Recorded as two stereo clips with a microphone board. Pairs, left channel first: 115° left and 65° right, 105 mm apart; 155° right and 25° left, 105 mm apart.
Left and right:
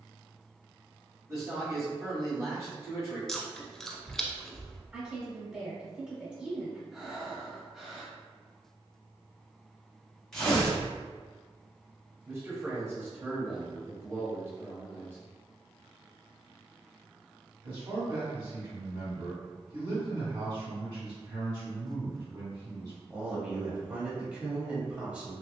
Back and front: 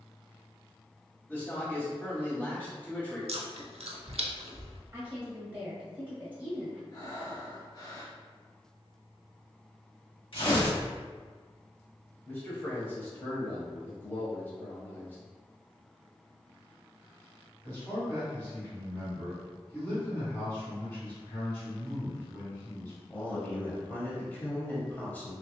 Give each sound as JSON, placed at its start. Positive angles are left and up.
{"t": 1.3, "sound": "a man speaking", "azimuth_deg": -100, "distance_m": 1.9}
{"t": 3.3, "sound": "chewing", "azimuth_deg": 30, "distance_m": 0.5}
{"t": 4.9, "sound": "a woman speaking", "azimuth_deg": -10, "distance_m": 0.9}
{"t": 6.9, "sound": "breathing", "azimuth_deg": -150, "distance_m": 0.8}
{"t": 10.3, "sound": "tearing paper", "azimuth_deg": -160, "distance_m": 1.6}
{"t": 12.3, "sound": "a man speaking", "azimuth_deg": -105, "distance_m": 1.1}
{"t": 17.6, "sound": "a man speaking", "azimuth_deg": -100, "distance_m": 1.9}
{"t": 23.1, "sound": "a man speaking", "azimuth_deg": -120, "distance_m": 1.0}